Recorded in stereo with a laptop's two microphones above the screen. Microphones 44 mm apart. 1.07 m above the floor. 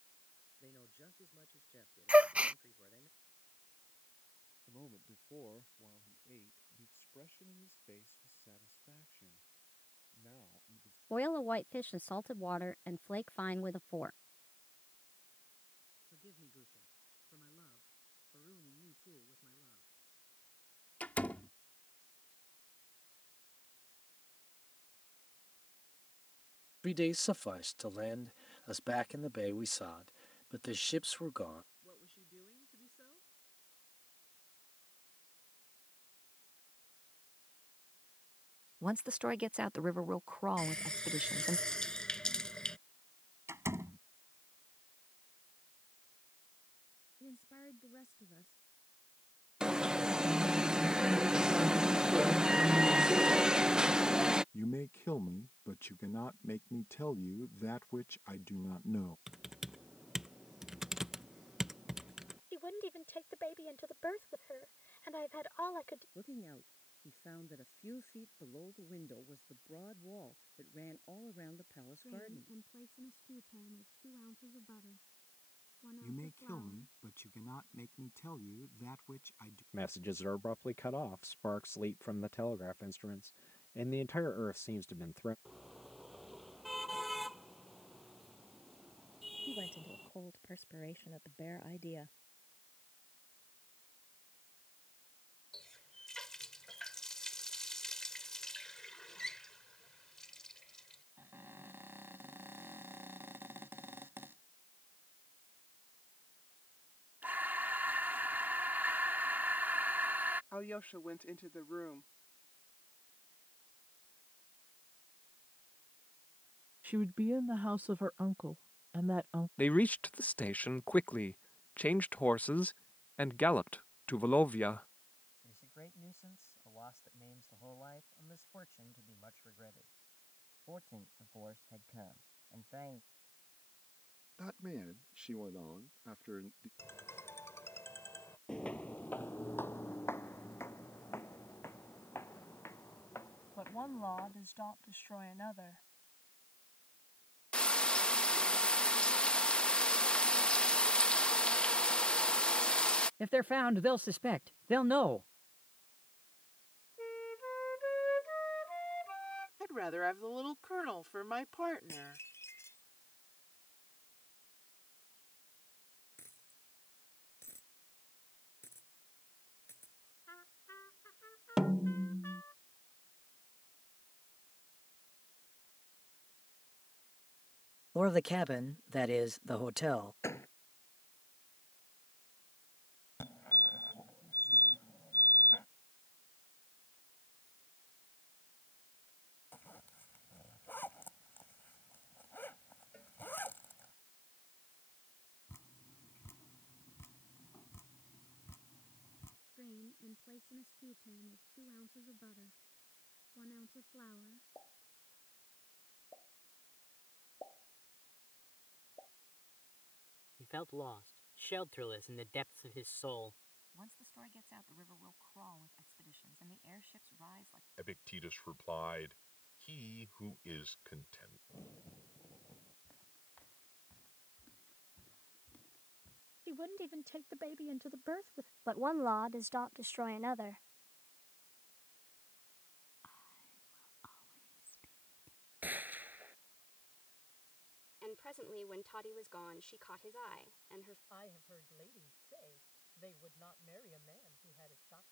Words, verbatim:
They know just as much as Jeff did about countries where they know. The moment before, while he ate, the expression in his face was satisfaction. Now it was... Boil a whitefish in salted water and flake fine with a fork. Forgive me, Gusev, for my love, for ruining you too with my love. Three days sufficed to land us back in the bay we sought, but the ships were gone. What was she doing to be so? Once the story gets out, the river will crawl with expeditions. And it inspired the rest of us. You may kill me, but you cannot make me tell you that which I do not know. She wouldn't even take the baby into the berth with her, and I've had all I could do. Looking out, he found that a few feet below the window was the broad wall that ran all around the palace garden. And place in a stew pan with two ounces of butter. One ounce you may kill me, but you cannot make me tell you that which I do. Messages are abruptly cut off, sparks leap from the telegraph instruments, and the entire earth seems to have been thrown. He went into a cold perspiration at the bare idea. Alyosha went into the room. She would be in the house of her uncle, and that uncle... They reached the station quickly, changed horses, and galloped to Volovya. It is a great nuisance, a loss that maims the whole life, a misfortune to be much regretted. Fortune, of course, had come, and thank... That man, she went on, after... An... But one law does not destroy another. If they're found, they'll suspect. They'll know. I'd rather have the little colonel for my partner. Or the cabin, that is, the hotel. Strain and place in a stew pan with two ounces of butter, one ounce of flour, He felt lost, shelterless in the depths of his soul. Once the story gets out, the river will crawl with expeditions, and the airships rise like... Epictetus replied, "He who is content." He wouldn't even take the baby into the berth with... But one law does not destroy another. And presently, when Toddy was gone, she caught his eye, and her... I have heard ladies say they would not marry a man who had a shotgun.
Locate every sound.
0.6 s a man speaking: 65° left (ahead or behind)
2.1 s a gasp: 25° right (ahead or behind)
4.7 s a man speaking: 60° left (ahead or behind)
11.1 s a woman speaking: 40° left (ahead or behind)
16.1 s a man speaking: 75° left (ahead or behind)
21.0 s a door slam: 40° left (ahead or behind)
26.8 s a man speaking: centre (ahead or behind)
31.8 s a woman speaking: 10° left (ahead or behind)
38.8 s a woman speaking: 25° right (ahead or behind)
40.6 s a running tap: 15° left (ahead or behind)
43.5 s a door slam: 85° right
47.2 s a woman speaking: 85° left
49.6 s an alarm: 15° right (ahead or behind)
54.5 s a man speaking: 60° left (ahead or behind)
59.3 s typing on a keyboard: 10° right (ahead or behind)
62.5 s a woman speaking: 55° left (ahead or behind)
66.2 s a woman speaking: 90° left
72.0 s a woman speaking: 55° left (ahead or behind)
76.0 s a man speaking: 65° left (ahead or behind)
79.7 s a man speaking: 70° left (ahead or behind)
85.5 s a car horn: 5° right (ahead or behind)
89.5 s a woman speaking: 60° left (ahead or behind)
95.5 s a running tap: 10° left (ahead or behind)
101.2 s a cupboard door: 60° right (ahead or behind)
107.2 s breathing: 40° right (ahead or behind)
110.5 s a woman speaking: 35° left (ahead or behind)
116.8 s a woman speaking: 40° right (ahead or behind)
119.6 s a man speaking: 40° left (ahead or behind)
125.4 s a man speaking: 80° left
130.7 s a man speaking: 85° right
134.4 s a man speaking: 25° right (ahead or behind)
136.8 s a ringtone: 80° left
138.5 s footsteps: 20° left (ahead or behind); by 144.3 s 80° left
143.6 s a woman speaking: 55° left (ahead or behind)
147.5 s frying: 25° left (ahead or behind)
153.2 s a man speaking: 35° right (ahead or behind)
157.0 s a flute: 25° left (ahead or behind)
159.6 s a woman speaking: 10° right (ahead or behind)
161.9 s dishes clattering: 75° left (ahead or behind)
166.2 s a dropped coin: 70° left (ahead or behind)
170.3 s a trumpet: 70° left (ahead or behind)
171.6 s a snare drum: 15° right (ahead or behind)
177.9 s a man speaking: 5° right (ahead or behind)
180.2 s a door slam: 85° left
183.2 s a fire alarm: 70° left (ahead or behind)
189.5 s a zipper: 45° left (ahead or behind)
192.9 s a cowbell: 25° left (ahead or behind)
195.5 s dripping: 70° left (ahead or behind)
199.6 s a woman speaking: 55° left (ahead or behind)
204.6 s a pop: 85° left
210.4 s a man speaking: 50° left (ahead or behind)
213.7 s a woman speaking: 50° right (ahead or behind)
217.8 s a man speaking: 30° left (ahead or behind)
221.5 s a crack: 90° left
222.8 s footsteps: 30° left (ahead or behind); by 226.2 s 35° left (ahead or behind)
226.5 s a woman speaking: 85° right
228.7 s a woman speaking: 65° right (ahead or behind)
233.0 s whispering: 45° left (ahead or behind)
235.6 s a gunshot: 45° right (ahead or behind)
238.0 s a woman speaking: 15° left (ahead or behind)
241.1 s a woman speaking: 40° left (ahead or behind)